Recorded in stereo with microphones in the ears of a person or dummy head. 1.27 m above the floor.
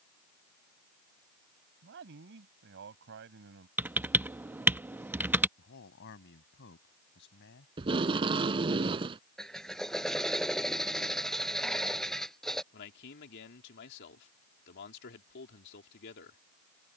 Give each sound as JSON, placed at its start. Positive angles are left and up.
{"t": 1.8, "sound": "a man speaking", "side_deg": -70}
{"t": 3.8, "sound": "typing on a keyboard", "side_deg": -10}
{"t": 5.6, "sound": "a man speaking", "side_deg": 65}
{"t": 7.8, "sound": "tape being pulled", "side_deg": -30}
{"t": 9.4, "sound": "a drill", "side_deg": 0}
{"t": 12.7, "sound": "a man speaking", "side_deg": 55}